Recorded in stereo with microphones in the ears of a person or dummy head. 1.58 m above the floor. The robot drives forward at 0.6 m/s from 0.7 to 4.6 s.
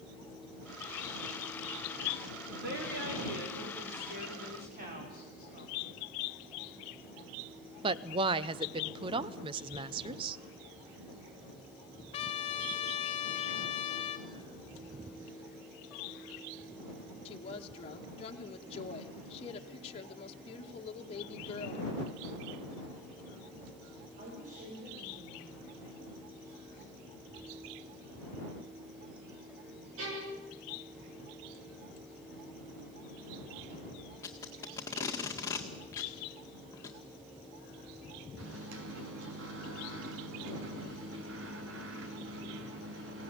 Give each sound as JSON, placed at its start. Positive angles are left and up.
{"t": 2.5, "sound": "a woman speaking", "side_deg": -55, "distance_m": 5.0}
{"t": 7.8, "sound": "a woman speaking", "side_deg": -30, "distance_m": 0.9}
{"t": 12.1, "sound": "a trumpet", "side_deg": 35, "distance_m": 1.0}
{"t": 17.2, "sound": "a woman speaking", "side_deg": 30, "distance_m": 1.9}
{"t": 24.2, "sound": "a woman speaking", "side_deg": -40, "distance_m": 6.5}
{"t": 30.0, "sound": "a violin", "side_deg": -90, "distance_m": 7.0}
{"t": 34.2, "sound": "tape being pulled", "side_deg": 15, "distance_m": 1.8}
{"t": 38.4, "sound": "a microwave", "side_deg": -65, "distance_m": 2.5}